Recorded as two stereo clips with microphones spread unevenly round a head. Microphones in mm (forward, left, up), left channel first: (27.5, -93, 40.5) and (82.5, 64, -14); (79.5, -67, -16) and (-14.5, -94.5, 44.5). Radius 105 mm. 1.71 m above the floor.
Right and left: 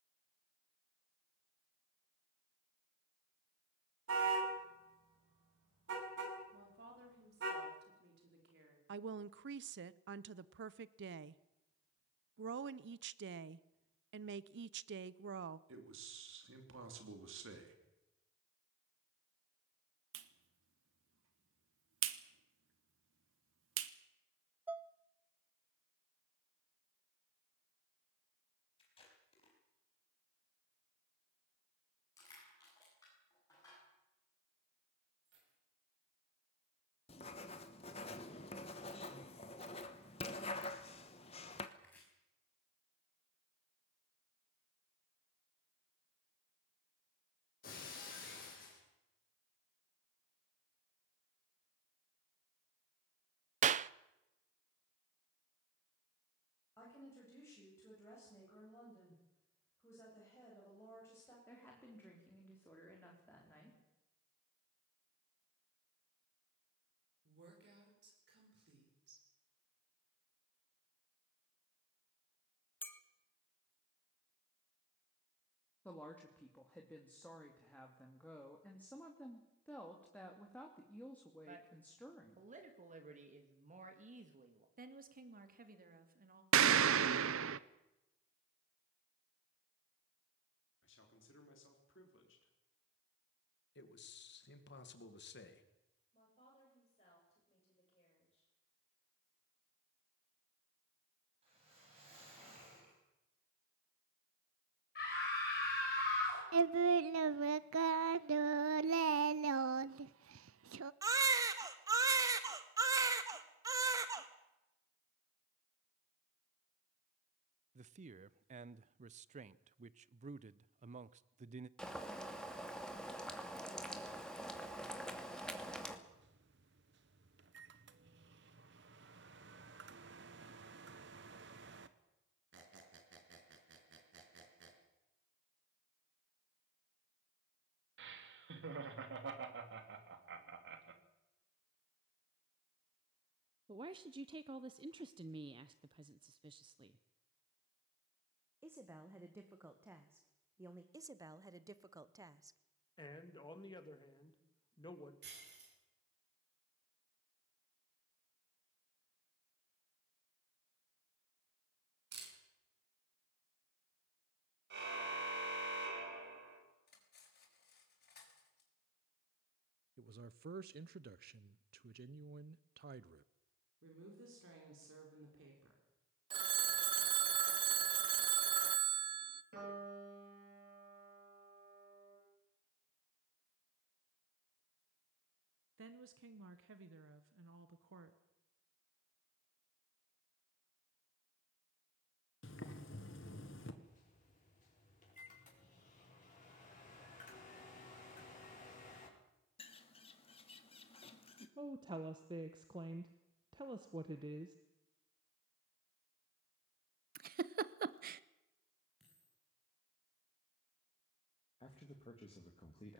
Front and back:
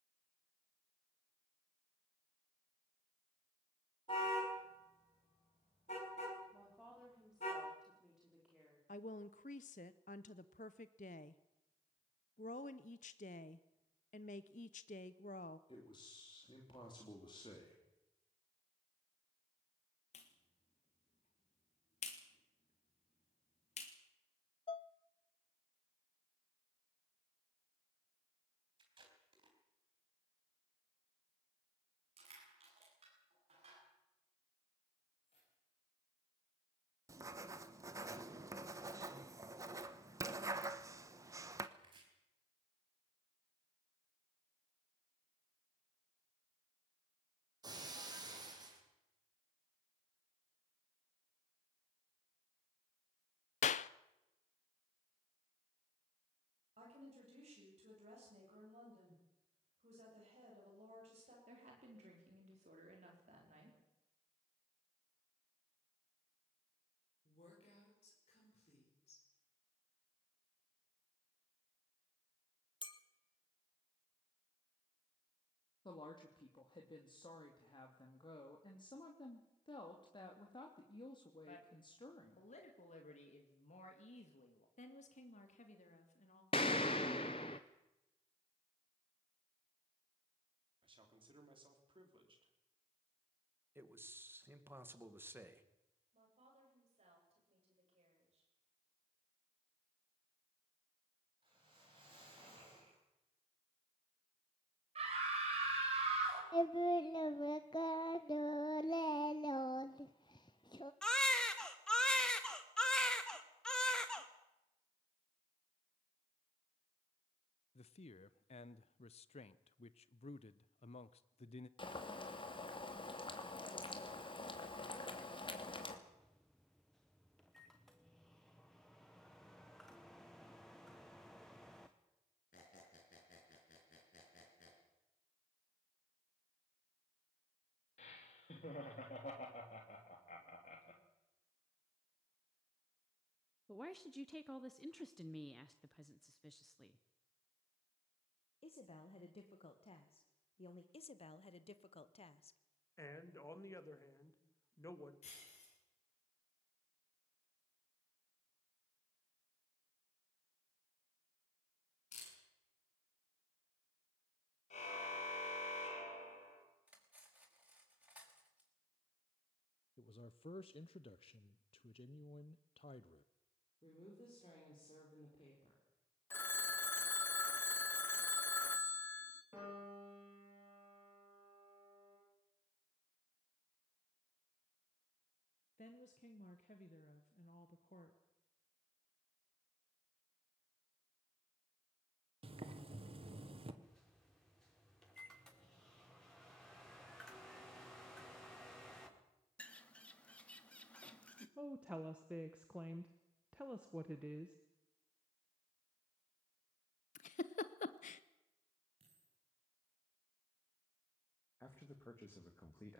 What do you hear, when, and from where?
4.1 s a car horn: 90° left, 6 m; by 7.5 s 55° left, 7.5 m
6.5 s a woman speaking: 110° left, 5 m
8.9 s a woman speaking: 65° left, 0.6 m
15.7 s a man speaking: 85° left, 3 m
20.1 s a clap: 80° left, 1.4 m
24.7 s dishes clattering: 35° right, 0.7 m
28.8 s tape being pulled: 165° right, 4 m
32.2 s crushing: straight behind, 9 m
35.2 s keys jangling: 75° left, 7 m
37.1 s writing: 150° right, 1.1 m
41.8 s chopping: 175° left, 4 m
47.6 s breaking glass: 140° right, 5 m
53.6 s a clap: 25° left, 0.6 m
56.8 s a woman speaking: 175° left, 8.5 m
61.5 s a woman speaking: 170° left, 4.5 m
67.2 s a woman speaking: 55° left, 6 m
72.8 s a clink: 40° right, 1.5 m
75.8 s a woman speaking: 35° right, 2.5 m
81.5 s a man speaking: 25° left, 2.5 m
84.8 s a woman speaking: 30° left, 3 m
86.5 s an explosion: 95° left, 0.7 m
90.8 s a man speaking: 135° right, 4 m
93.8 s a man speaking: 95° right, 2.5 m
96.1 s a woman speaking: 170° right, 9 m
101.4 s a whoosh: 135° left, 8.5 m
105.0 s a scream: 155° right, 8.5 m
106.5 s singing: 100° left, 0.6 m
111.0 s a baby crying: 160° left, 1.0 m
117.8 s a man speaking: 40° left, 0.6 m
121.8 s boiling: 30° right, 2.5 m
126.1 s a microwave: 115° left, 1.0 m
132.5 s a squeak: 60° left, 4 m
138.0 s laughter: 60° left, 3 m
143.7 s a woman speaking: 150° left, 0.6 m
148.6 s a woman speaking: 10° right, 1.8 m
150.9 s a woman speaking: straight ahead, 1.3 m
153.0 s a man speaking: 50° right, 2.5 m
155.2 s breaking glass: 50° left, 7.5 m
162.1 s a camera shutter: 45° left, 6 m
164.7 s a car horn: 50° left, 6 m
166.9 s cutlery clinking: 95° right, 5.5 m
170.0 s a man speaking: 85° left, 0.5 m
173.8 s a woman speaking: 85° left, 4 m
176.3 s a phone ringing: 145° left, 0.6 m
179.5 s a piano: 125° left, 8 m
185.8 s a woman speaking: 70° left, 1.2 m
192.4 s boiling: 140° right, 1.6 m
193.8 s a microwave: 70° right, 5 m
199.6 s a bird: 85° right, 1.6 m
201.6 s a woman speaking: 150° left, 0.9 m
207.2 s a giggle: 40° left, 0.7 m
209.0 s a dropped coin: 165° left, 7.5 m
211.6 s a man speaking: 60° right, 2 m